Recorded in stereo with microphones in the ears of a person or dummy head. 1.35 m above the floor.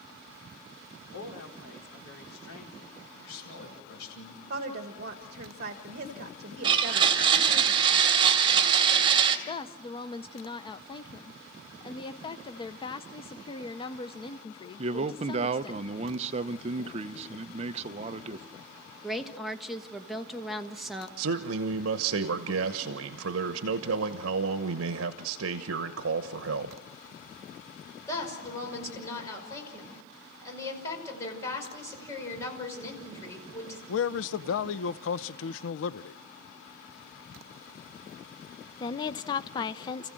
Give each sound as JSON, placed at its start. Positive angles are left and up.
{"t": 1.1, "sound": "a woman speaking", "side_deg": 80, "distance_m": 3.5}
{"t": 3.2, "sound": "a man speaking", "side_deg": 70, "distance_m": 8.0}
{"t": 4.5, "sound": "a woman speaking", "side_deg": -45, "distance_m": 1.7}
{"t": 6.6, "sound": "a blender", "side_deg": -25, "distance_m": 2.0}
{"t": 9.5, "sound": "a woman speaking", "side_deg": 20, "distance_m": 0.6}
{"t": 14.8, "sound": "a man speaking", "side_deg": -35, "distance_m": 0.7}
{"t": 19.0, "sound": "a woman speaking", "side_deg": 0, "distance_m": 1.4}
{"t": 21.2, "sound": "a man speaking", "side_deg": -80, "distance_m": 1.0}
{"t": 28.1, "sound": "a woman speaking", "side_deg": 20, "distance_m": 5.5}
{"t": 33.9, "sound": "a man speaking", "side_deg": 75, "distance_m": 0.7}
{"t": 38.8, "sound": "a woman speaking", "side_deg": 25, "distance_m": 0.8}